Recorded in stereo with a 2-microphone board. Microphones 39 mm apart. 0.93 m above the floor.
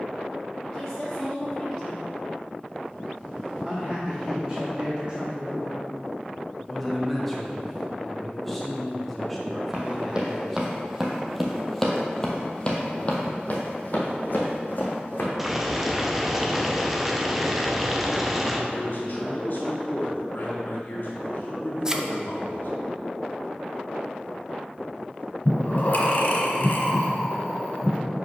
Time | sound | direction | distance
0.7 | a woman speaking | 20° left (ahead or behind) | 0.7 m
3.6 | a man speaking | 25° right (ahead or behind) | 1.8 m
6.7 | a man speaking | 5° left (ahead or behind) | 1.3 m
9.7 | running footsteps | 30° right (ahead or behind) | 1.6 m
15.4 | boiling | 5° right (ahead or behind) | 0.6 m
18.7 | a man speaking | 60° left (ahead or behind) | 1.6 m
21.9 | a thud | 15° right (ahead or behind) | 0.5 m
25.4 | breathing | 50° left (ahead or behind) | 1.1 m